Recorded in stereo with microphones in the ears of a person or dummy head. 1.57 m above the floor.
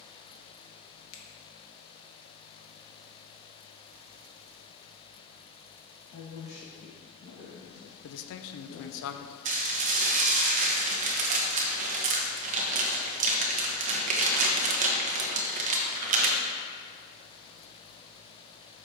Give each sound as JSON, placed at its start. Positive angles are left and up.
{"t": 1.1, "sound": "a finger snap", "side_deg": 70, "distance_m": 1.3}
{"t": 6.1, "sound": "a woman speaking", "side_deg": 35, "distance_m": 2.0}
{"t": 8.0, "sound": "a man speaking", "side_deg": 65, "distance_m": 0.8}
{"t": 9.4, "sound": "dishes clattering", "side_deg": -45, "distance_m": 1.0}